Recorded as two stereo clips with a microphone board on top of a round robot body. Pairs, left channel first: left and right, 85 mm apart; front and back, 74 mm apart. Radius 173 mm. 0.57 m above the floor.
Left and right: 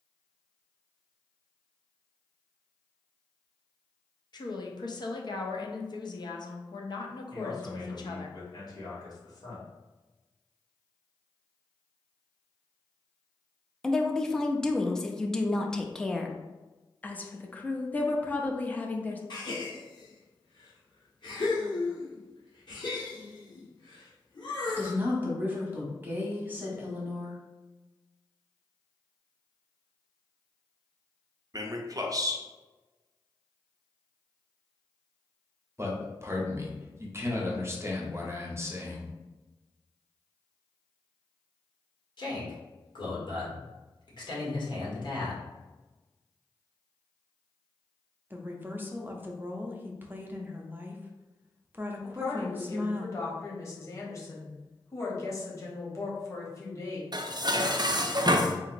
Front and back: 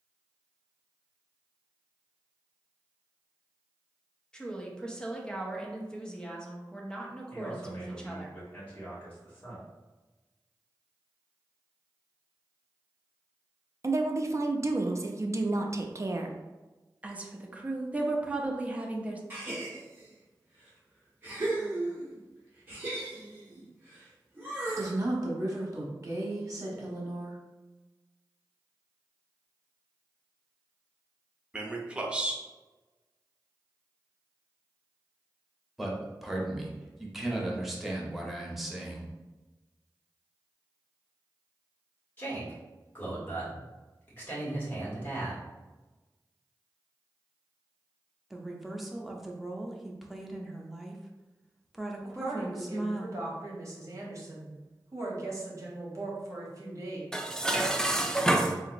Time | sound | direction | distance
4.3 | a woman speaking | 80° left | 0.9 m
7.3 | a man speaking | 70° left | 2.0 m
13.8 | a woman speaking | 170° left | 0.7 m
17.0 | a woman speaking | 135° left | 0.7 m
19.3 | a gasp | 120° left | 1.3 m
24.8 | a woman speaking | 150° right | 1.1 m
31.5 | a man speaking | 110° right | 0.8 m
35.8 | a man speaking | 95° right | 1.0 m
42.2 | a man speaking | 70° left | 1.7 m
48.3 | a woman speaking | 95° right | 0.8 m
52.0 | a woman speaking | 140° left | 1.3 m
57.1 | dishes clattering | 80° right | 0.5 m